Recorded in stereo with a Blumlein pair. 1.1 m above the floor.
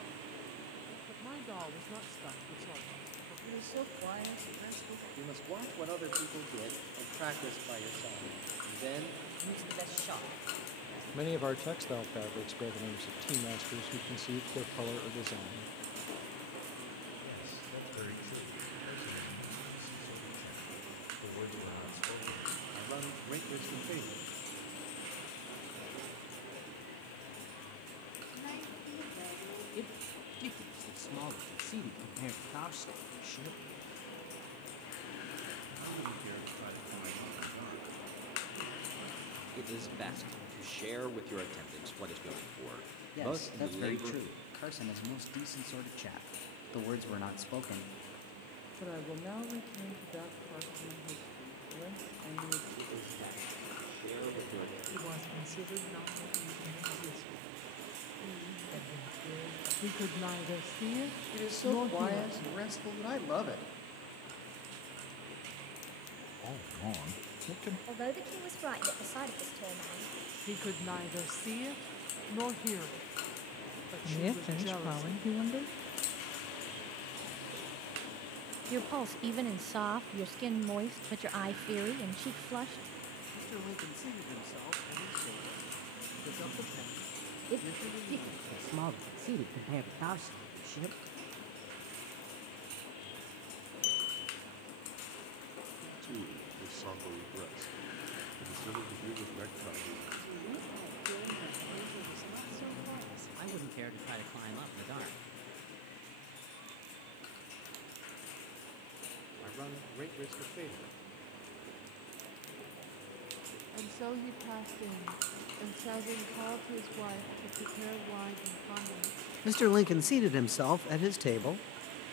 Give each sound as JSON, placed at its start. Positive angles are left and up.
{"t": 1.1, "sound": "a woman speaking", "azimuth_deg": -15, "distance_m": 1.6}
{"t": 3.5, "sound": "a man speaking", "azimuth_deg": -60, "distance_m": 2.5}
{"t": 5.2, "sound": "a man speaking", "azimuth_deg": -40, "distance_m": 3.0}
{"t": 9.4, "sound": "a man speaking", "azimuth_deg": -40, "distance_m": 4.5}
{"t": 11.1, "sound": "a man speaking", "azimuth_deg": 20, "distance_m": 1.2}
{"t": 17.2, "sound": "a man speaking", "azimuth_deg": 60, "distance_m": 3.5}
{"t": 22.7, "sound": "a man speaking", "azimuth_deg": -50, "distance_m": 2.5}
{"t": 28.3, "sound": "a woman speaking", "azimuth_deg": 55, "distance_m": 3.5}
{"t": 29.8, "sound": "a man speaking", "azimuth_deg": 40, "distance_m": 1.4}
{"t": 35.8, "sound": "a man speaking", "azimuth_deg": -65, "distance_m": 1.9}
{"t": 39.6, "sound": "a man speaking", "azimuth_deg": -10, "distance_m": 2.0}
{"t": 43.1, "sound": "a man speaking", "azimuth_deg": 50, "distance_m": 2.0}
{"t": 48.8, "sound": "a woman speaking", "azimuth_deg": 10, "distance_m": 2.0}
{"t": 52.8, "sound": "a man speaking", "azimuth_deg": -60, "distance_m": 2.5}
{"t": 54.9, "sound": "a woman speaking", "azimuth_deg": -25, "distance_m": 3.5}
{"t": 59.8, "sound": "a woman speaking", "azimuth_deg": 30, "distance_m": 1.6}
{"t": 61.3, "sound": "a man speaking", "azimuth_deg": 25, "distance_m": 3.0}
{"t": 66.4, "sound": "a man speaking", "azimuth_deg": 35, "distance_m": 0.7}
{"t": 67.9, "sound": "a man speaking", "azimuth_deg": -25, "distance_m": 2.5}
{"t": 70.5, "sound": "a woman speaking", "azimuth_deg": 10, "distance_m": 0.9}
{"t": 74.0, "sound": "a woman speaking", "azimuth_deg": 25, "distance_m": 0.8}
{"t": 78.7, "sound": "a woman speaking", "azimuth_deg": -25, "distance_m": 0.6}
{"t": 83.3, "sound": "a man speaking", "azimuth_deg": 45, "distance_m": 1.8}
{"t": 87.5, "sound": "a man speaking", "azimuth_deg": -45, "distance_m": 0.7}
{"t": 93.8, "sound": "a clink", "azimuth_deg": 50, "distance_m": 0.8}
{"t": 95.8, "sound": "a man speaking", "azimuth_deg": -25, "distance_m": 3.0}
{"t": 100.1, "sound": "a woman speaking", "azimuth_deg": -50, "distance_m": 3.0}
{"t": 103.4, "sound": "a man speaking", "azimuth_deg": -50, "distance_m": 1.1}
{"t": 109.4, "sound": "a man speaking", "azimuth_deg": -5, "distance_m": 3.0}
{"t": 113.7, "sound": "a woman speaking", "azimuth_deg": -40, "distance_m": 1.8}
{"t": 119.5, "sound": "a man speaking", "azimuth_deg": 35, "distance_m": 0.6}